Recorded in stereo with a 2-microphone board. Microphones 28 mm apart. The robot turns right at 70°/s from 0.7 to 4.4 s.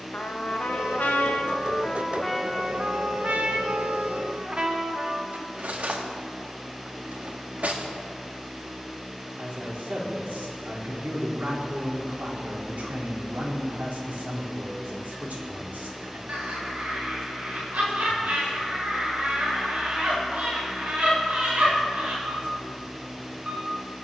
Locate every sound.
0.1 s a trumpet: 65° left, 1.5 m; by 5.2 s 35° right, 1.5 m
5.3 s cutlery clinking: 60° right (ahead or behind), 1.7 m
9.4 s a man speaking: 75° right (ahead or behind), 3.5 m
16.3 s laughter: 80° right, 8 m
22.2 s a camera shutter: 45° right (ahead or behind), 6.5 m